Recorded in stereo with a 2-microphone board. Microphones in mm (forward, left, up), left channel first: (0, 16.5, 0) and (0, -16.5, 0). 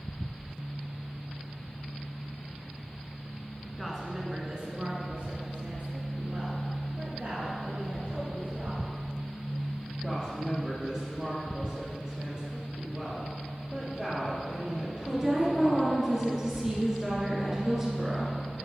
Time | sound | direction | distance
3.8 | a woman speaking | 5° left (ahead or behind) | 1.5 m
10.0 | a woman speaking | 20° right (ahead or behind) | 3 m
15.1 | a woman speaking | 10° right (ahead or behind) | 1.8 m